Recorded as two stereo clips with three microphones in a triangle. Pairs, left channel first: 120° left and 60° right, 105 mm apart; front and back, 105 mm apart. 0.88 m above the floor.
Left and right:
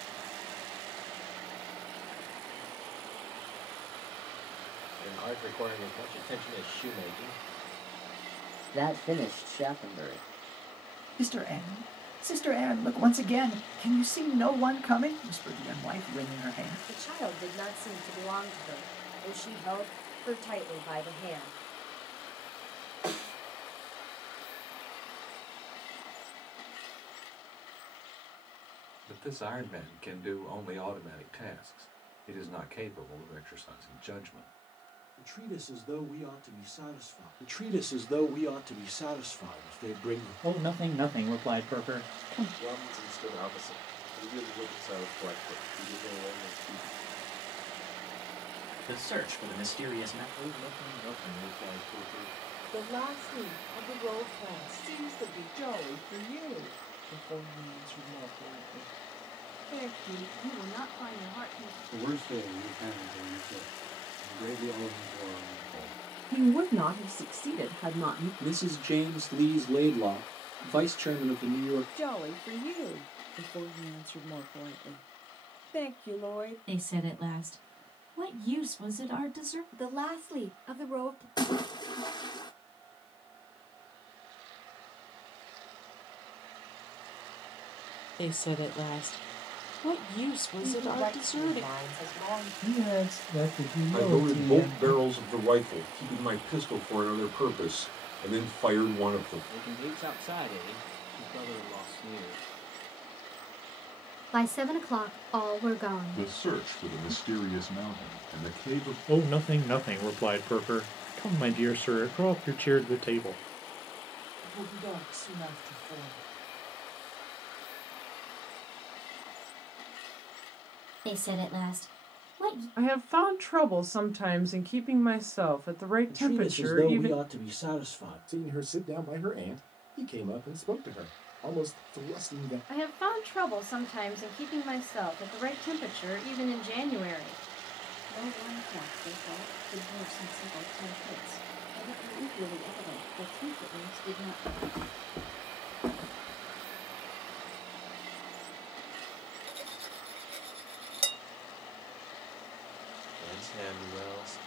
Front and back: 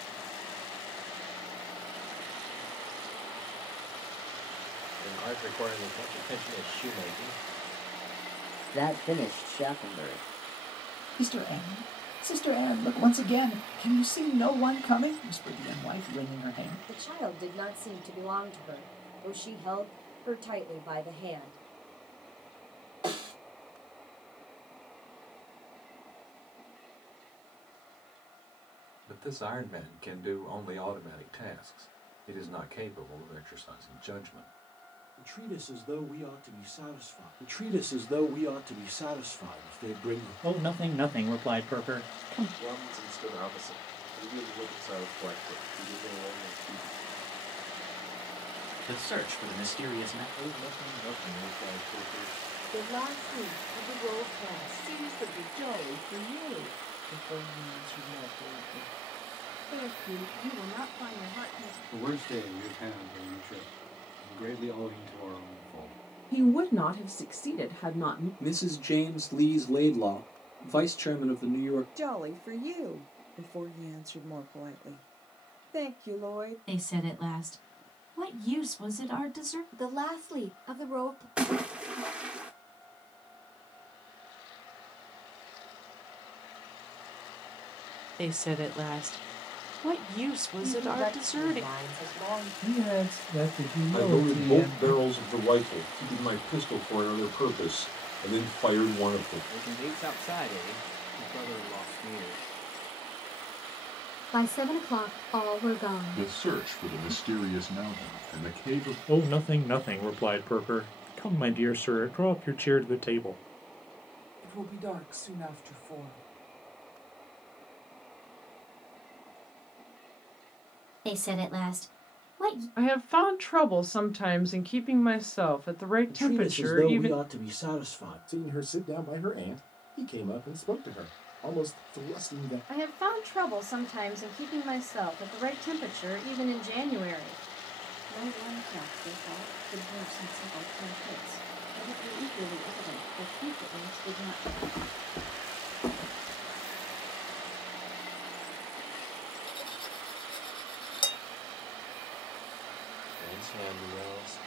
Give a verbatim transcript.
An art recording with much attention is shoemaking. That finished Shaphambury. Sister Anne, Sister Anne, look once again. Can you see no one coming? Whispered the young wife, wringing her hand. The child did not seem to belong to her, though she held her tightly by the hand. But this Iron Man can do only automatic tasks. He is not capable of exercising judgment. The treat us as though we ought to be satisfied. The treat us as though we ought to be satisfied if they bring the... Oh, nothing, nothing, replied Perker. Robinson stood opposite. He really looked so reflective. He did no one speak. The search for the mysterious man. Oh, nothing, nothing, replied Perker. The last week of the roll call seems to be jolly for you. If only answered more politely. Therefore, you will not find your heart miserable. The worst day we've had during the trip. Greatly owing to our own fault. He would not have succeeded had not Missus James Lees Laidlaw, Vice Chairman of the New York... Jolly for you, before he answered more politely. Thank you, Lloyd, they said at last. What use was it our dessert? The last leap of the row of... They said at last. What use was it our deserting? Yes, that's what you know. I loaded both barrels of the rifle, keeping my pistol for another purpose, and then fired one of them. Working dates outside, eh? His brother-in-law sneered. By seven o'clock, all were gone. The search for the mysterious mountain and the cave of... Oh, nothing, nothing, replied Perker. Come, my dear sir, draw up your chair to the table. It will be dark soon after four. They said at last. What? I have found trouble sometimes in keeping myself at the right temperature. As though even we ought to be satisfied. Seeing her sit down by her aunt, he came up and spoke to her, almost thrusting down. I have found trouble sometimes in keeping myself at the right temperature, even in January. No one clock, they thought, could have since about ten hits, and it was equally evident that frequently did not. Samuels.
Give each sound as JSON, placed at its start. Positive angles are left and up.
{"t": 5.0, "sound": "a man speaking", "azimuth_deg": -80, "distance_m": 1.4}
{"t": 8.7, "sound": "a man speaking", "azimuth_deg": -30, "distance_m": 0.5}
{"t": 11.2, "sound": "a man speaking", "azimuth_deg": 10, "distance_m": 1.0}
{"t": 16.9, "sound": "a woman speaking", "azimuth_deg": -155, "distance_m": 1.0}
{"t": 23.0, "sound": "a snare drum", "azimuth_deg": -135, "distance_m": 1.7}
{"t": 29.1, "sound": "a man speaking", "azimuth_deg": -130, "distance_m": 1.8}
{"t": 35.2, "sound": "a man speaking", "azimuth_deg": -115, "distance_m": 1.8}
{"t": 37.4, "sound": "a man speaking", "azimuth_deg": -165, "distance_m": 0.9}
{"t": 40.4, "sound": "a man speaking", "azimuth_deg": -110, "distance_m": 0.8}
{"t": 42.6, "sound": "a man speaking", "azimuth_deg": -115, "distance_m": 1.5}
{"t": 48.9, "sound": "a man speaking", "azimuth_deg": -110, "distance_m": 2.0}
{"t": 50.4, "sound": "a man speaking", "azimuth_deg": -55, "distance_m": 0.8}
{"t": 52.6, "sound": "a woman speaking", "azimuth_deg": -110, "distance_m": 1.8}
{"t": 55.5, "sound": "a woman speaking", "azimuth_deg": -160, "distance_m": 1.0}
{"t": 60.4, "sound": "a woman speaking", "azimuth_deg": 175, "distance_m": 0.7}
{"t": 61.9, "sound": "a man speaking", "azimuth_deg": -85, "distance_m": 1.8}
{"t": 66.3, "sound": "a woman speaking", "azimuth_deg": -25, "distance_m": 0.6}
{"t": 68.4, "sound": "a man speaking", "azimuth_deg": -25, "distance_m": 0.9}
{"t": 72.0, "sound": "a woman speaking", "azimuth_deg": 170, "distance_m": 0.5}
{"t": 76.7, "sound": "a woman speaking", "azimuth_deg": -90, "distance_m": 2.0}
{"t": 79.7, "sound": "a woman speaking", "azimuth_deg": -130, "distance_m": 1.4}
{"t": 81.4, "sound": "a splash", "azimuth_deg": 105, "distance_m": 0.6}
{"t": 88.2, "sound": "a woman speaking", "azimuth_deg": 100, "distance_m": 0.6}
{"t": 90.6, "sound": "a woman speaking", "azimuth_deg": -100, "distance_m": 1.9}
{"t": 92.6, "sound": "a man speaking", "azimuth_deg": 70, "distance_m": 0.6}
{"t": 93.9, "sound": "a man speaking", "azimuth_deg": -25, "distance_m": 1.0}
{"t": 99.5, "sound": "a man speaking", "azimuth_deg": -65, "distance_m": 0.7}
{"t": 104.3, "sound": "a woman speaking", "azimuth_deg": 25, "distance_m": 0.8}
{"t": 106.1, "sound": "a man speaking", "azimuth_deg": 160, "distance_m": 0.8}
{"t": 109.1, "sound": "a man speaking", "azimuth_deg": 55, "distance_m": 0.5}
{"t": 114.4, "sound": "a woman speaking", "azimuth_deg": -110, "distance_m": 1.9}
{"t": 121.0, "sound": "a woman speaking", "azimuth_deg": -90, "distance_m": 1.4}
{"t": 122.8, "sound": "a woman speaking", "azimuth_deg": -65, "distance_m": 0.5}
{"t": 126.1, "sound": "a man speaking", "azimuth_deg": -80, "distance_m": 1.3}
{"t": 128.3, "sound": "a man speaking", "azimuth_deg": -30, "distance_m": 0.9}
{"t": 132.7, "sound": "a woman speaking", "azimuth_deg": 180, "distance_m": 0.7}
{"t": 138.1, "sound": "a woman speaking", "azimuth_deg": -105, "distance_m": 1.6}
{"t": 144.4, "sound": "a thud", "azimuth_deg": -10, "distance_m": 0.6}
{"t": 149.5, "sound": "cutlery clinking", "azimuth_deg": -40, "distance_m": 0.6}
{"t": 153.2, "sound": "a man speaking", "azimuth_deg": -150, "distance_m": 1.0}